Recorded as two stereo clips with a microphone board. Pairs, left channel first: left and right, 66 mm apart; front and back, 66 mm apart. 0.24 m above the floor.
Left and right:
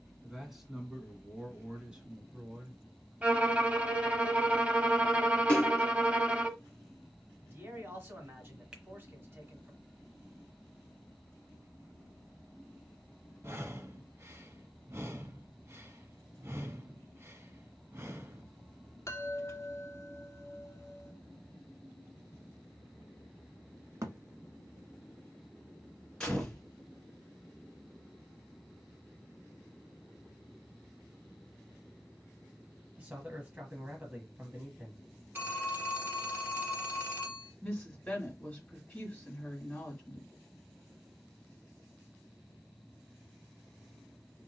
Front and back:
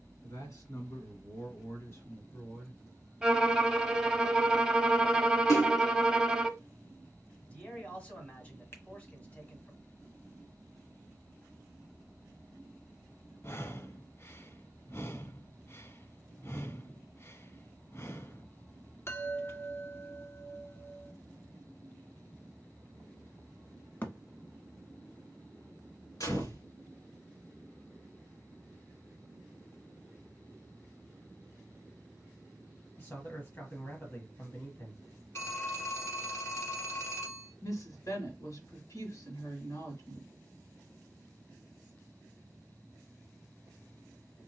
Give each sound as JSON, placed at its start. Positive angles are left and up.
{"t": 0.2, "sound": "a man speaking", "azimuth_deg": -5, "distance_m": 2.0}
{"t": 3.2, "sound": "a violin", "azimuth_deg": -115, "distance_m": 0.7}
{"t": 5.5, "sound": "a splash", "azimuth_deg": 20, "distance_m": 3.0}
{"t": 7.4, "sound": "a man speaking", "azimuth_deg": -55, "distance_m": 2.0}
{"t": 8.7, "sound": "a finger snap", "azimuth_deg": -20, "distance_m": 1.0}
{"t": 13.4, "sound": "breathing", "azimuth_deg": -45, "distance_m": 0.6}
{"t": 19.1, "sound": "a chime", "azimuth_deg": 50, "distance_m": 1.0}
{"t": 24.0, "sound": "a thud", "azimuth_deg": -60, "distance_m": 0.8}
{"t": 26.2, "sound": "a gunshot", "azimuth_deg": 10, "distance_m": 2.0}
{"t": 33.0, "sound": "a man speaking", "azimuth_deg": -35, "distance_m": 1.2}
{"t": 35.4, "sound": "a phone ringing", "azimuth_deg": -35, "distance_m": 2.0}
{"t": 37.6, "sound": "a woman speaking", "azimuth_deg": 10, "distance_m": 2.5}